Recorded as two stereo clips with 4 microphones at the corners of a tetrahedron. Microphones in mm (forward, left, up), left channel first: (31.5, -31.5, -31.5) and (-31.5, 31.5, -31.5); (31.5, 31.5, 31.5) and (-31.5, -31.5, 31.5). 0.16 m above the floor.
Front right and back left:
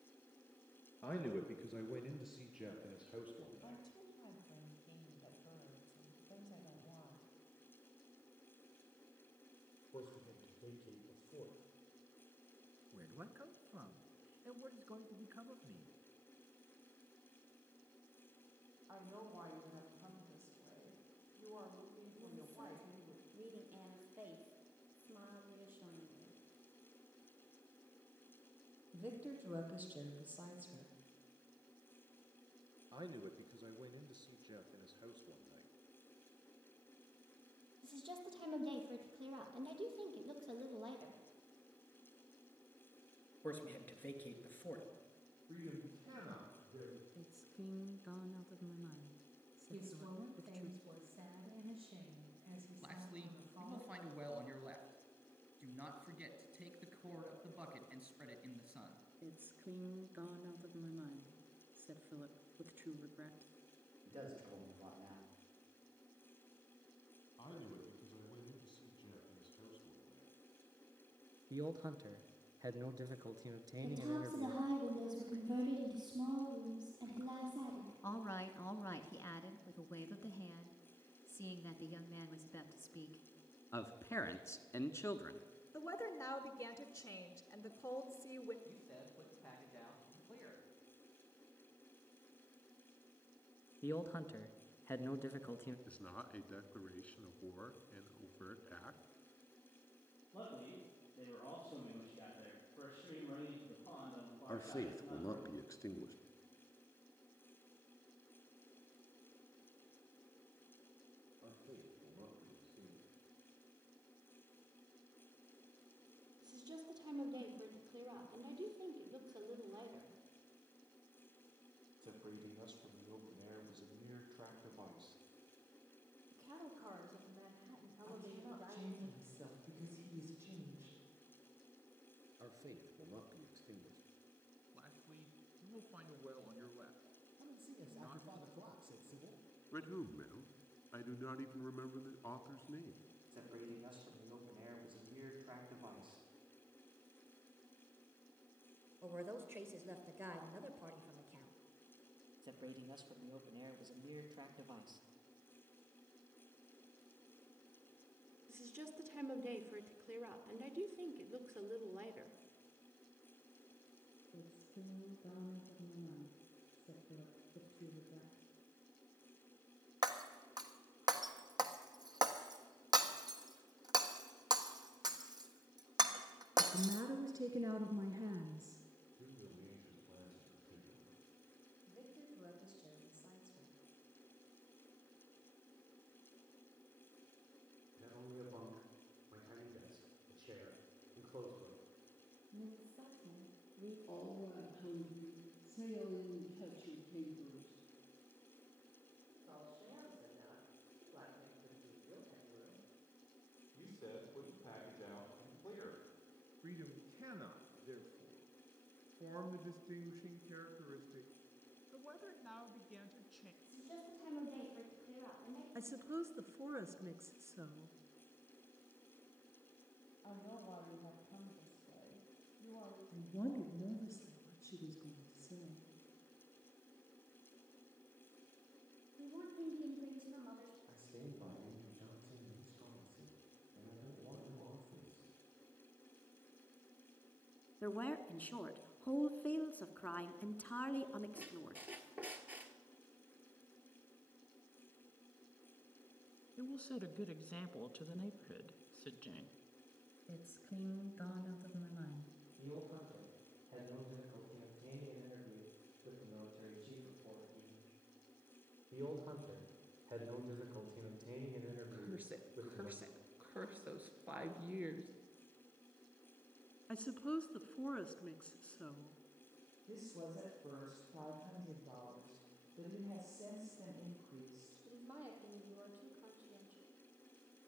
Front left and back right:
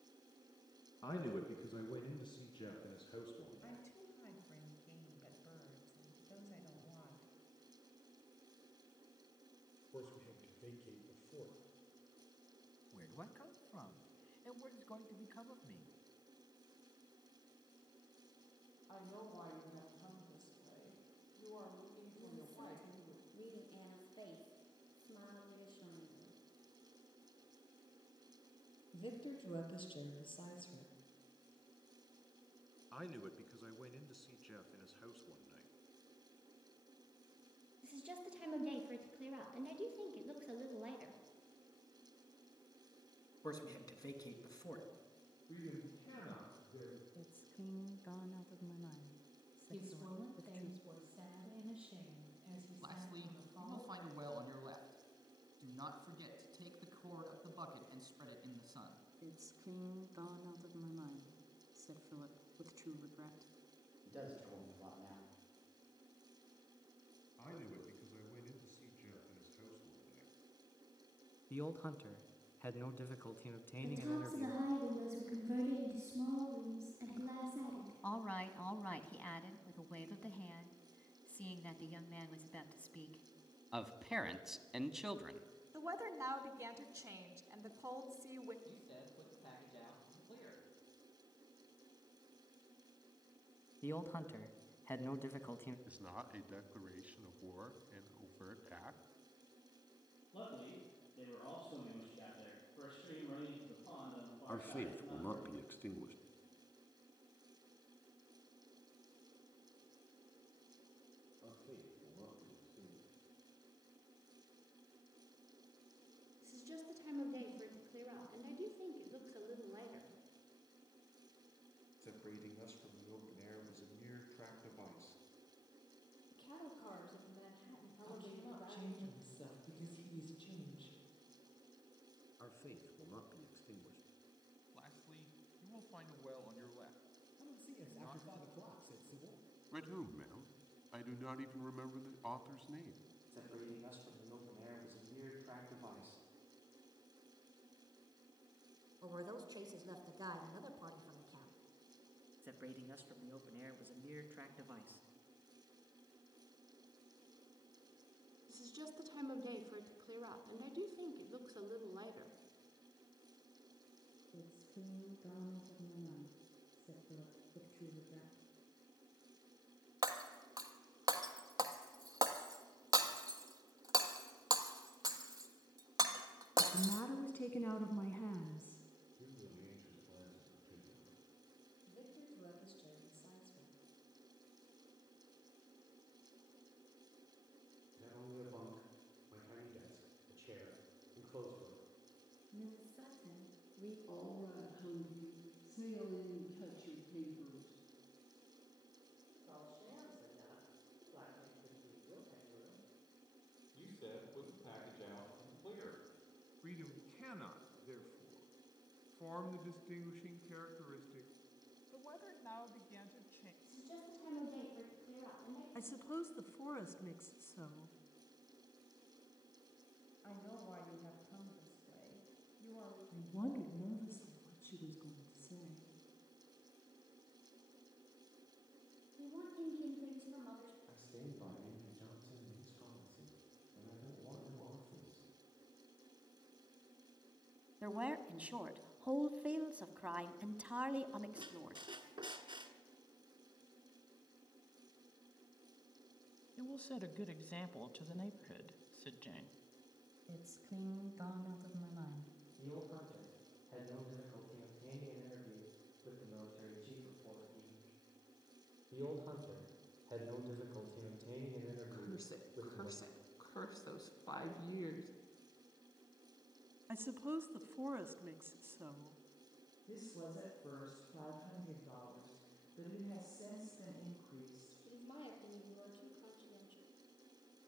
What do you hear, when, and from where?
1.0 s a man speaking: 20° left, 1.8 m; by 3.8 s 70° left, 3 m
3.6 s a woman speaking: 10° right, 4 m
9.9 s a man speaking: 5° right, 3 m
12.9 s a man speaking: 95° left, 1.3 m
18.9 s a woman speaking: 70° left, 6.5 m
22.1 s a woman speaking: 65° left, 3.5 m
28.9 s a woman speaking: 65° left, 4 m
32.9 s a man speaking: 135° left, 1.7 m
37.8 s a woman speaking: 150° left, 4 m
43.4 s a man speaking: 15° left, 2.5 m
45.5 s a man speaking: 85° left, 6 m
47.1 s a woman speaking: 50° left, 1.0 m
49.7 s a woman speaking: 145° left, 5.5 m
52.8 s a man speaking: 160° right, 2.5 m
59.2 s a woman speaking: 165° right, 1.4 m
64.0 s a man speaking: 150° left, 7 m
67.4 s a man speaking: 15° right, 4 m
71.5 s a man speaking: 105° left, 1.5 m
73.8 s a woman speaking: 170° left, 3.5 m
78.0 s a woman speaking: 15° right, 1.3 m
83.7 s a man speaking: 55° right, 1.1 m
85.7 s a woman speaking: 85° right, 1.2 m
88.7 s a man speaking: 35° left, 6 m
93.8 s a man speaking: 5° right, 1.2 m
95.9 s a man speaking: 90° right, 1.1 m
100.3 s a man speaking: 25° left, 6 m
104.5 s a man speaking: 15° right, 1.6 m
111.4 s a man speaking: 135° left, 4 m
116.4 s a woman speaking: 170° left, 4 m
122.0 s a man speaking: 100° left, 4 m
126.3 s a woman speaking: 80° left, 5.5 m
128.1 s a woman speaking: 70° left, 7.5 m
132.4 s a man speaking: 95° left, 2.0 m
134.7 s a man speaking: 105° left, 1.2 m
137.4 s a man speaking: 115° left, 3.5 m
139.7 s a man speaking: 55° right, 1.2 m
143.3 s a man speaking: 160° left, 6.5 m
149.0 s a woman speaking: 165° right, 2 m
152.4 s a man speaking: 160° left, 2.5 m
158.5 s a woman speaking: 170° right, 1.9 m
164.3 s a woman speaking: 15° right, 4 m
170.0 s breaking glass: 175° left, 1.4 m
176.6 s a woman speaking: 105° left, 1.6 m
179.2 s a man speaking: 175° left, 4 m
181.9 s a woman speaking: 55° left, 6.5 m
188.0 s a man speaking: 170° left, 5 m
192.5 s a woman speaking: 140° left, 3.5 m
194.1 s a woman speaking: 10° left, 3 m
199.3 s a man speaking: 165° left, 6.5 m
203.7 s a man speaking: 5° left, 6.5 m
206.6 s a man speaking: 125° left, 2 m
211.9 s a woman speaking: 45° left, 1.0 m
213.6 s a woman speaking: 30° left, 8.5 m
215.8 s a woman speaking: 95° left, 1.5 m
220.2 s a woman speaking: 20° right, 2.5 m
223.1 s a woman speaking: 5° right, 1.8 m
229.2 s a woman speaking: 155° left, 8 m
230.9 s a man speaking: 120° left, 8.5 m
237.8 s a woman speaking: 85° right, 1.2 m
241.3 s a squeak: 155° right, 1.3 m
246.6 s a woman speaking: straight ahead, 1.0 m
250.3 s a woman speaking: 110° right, 1.6 m
252.6 s a man speaking: 125° left, 7.5 m
258.9 s a man speaking: 170° left, 5.5 m
261.9 s a woman speaking: 65° left, 2.5 m
266.9 s a woman speaking: 105° right, 1.1 m
269.9 s a woman speaking: 85° left, 3.5 m
274.9 s a woman speaking: 65° left, 4.5 m